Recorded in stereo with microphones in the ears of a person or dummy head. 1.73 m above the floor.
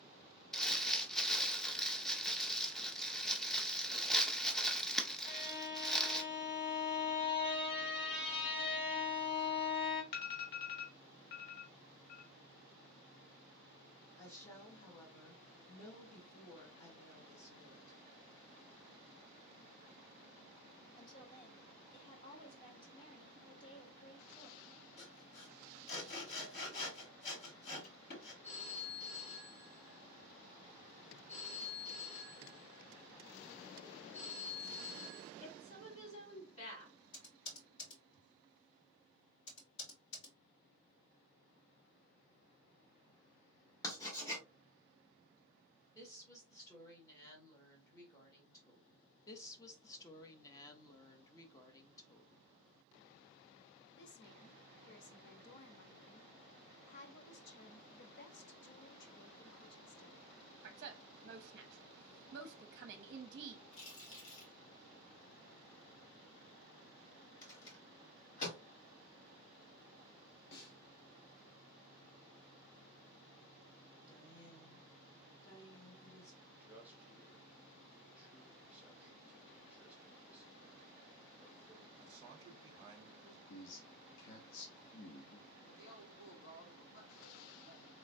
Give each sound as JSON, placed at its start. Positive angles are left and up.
{"t": 0.5, "sound": "crumpling", "side_deg": 0, "distance_m": 0.5}
{"t": 5.2, "sound": "a violin", "side_deg": 45, "distance_m": 1.1}
{"t": 10.1, "sound": "an alarm", "side_deg": 55, "distance_m": 0.9}
{"t": 14.2, "sound": "a woman speaking", "side_deg": 80, "distance_m": 1.7}
{"t": 20.9, "sound": "a woman speaking", "side_deg": 25, "distance_m": 1.3}
{"t": 25.0, "sound": "sawing", "side_deg": 50, "distance_m": 3.0}
{"t": 28.4, "sound": "a phone ringing", "side_deg": 30, "distance_m": 2.0}
{"t": 35.4, "sound": "a woman speaking", "side_deg": 35, "distance_m": 2.0}
{"t": 37.1, "sound": "typing on a keyboard", "side_deg": 65, "distance_m": 2.0}
{"t": 43.8, "sound": "writing", "side_deg": 15, "distance_m": 1.4}
{"t": 46.0, "sound": "a woman speaking", "side_deg": 15, "distance_m": 1.8}
{"t": 49.3, "sound": "a woman speaking", "side_deg": 20, "distance_m": 0.6}
{"t": 54.0, "sound": "a woman speaking", "side_deg": 60, "distance_m": 0.7}
{"t": 60.6, "sound": "a woman speaking", "side_deg": -50, "distance_m": 0.6}
{"t": 63.7, "sound": "keys jangling", "side_deg": 70, "distance_m": 1.5}
{"t": 67.4, "sound": "a rattle", "side_deg": 40, "distance_m": 1.5}
{"t": 70.5, "sound": "a snare drum", "side_deg": 60, "distance_m": 1.6}
{"t": 74.1, "sound": "a woman speaking", "side_deg": 15, "distance_m": 1.6}
{"t": 76.4, "sound": "a man speaking", "side_deg": -10, "distance_m": 1.0}
{"t": 82.0, "sound": "a man speaking", "side_deg": -25, "distance_m": 0.6}
{"t": 83.5, "sound": "a man speaking", "side_deg": 65, "distance_m": 0.8}
{"t": 85.7, "sound": "a woman speaking", "side_deg": 60, "distance_m": 1.3}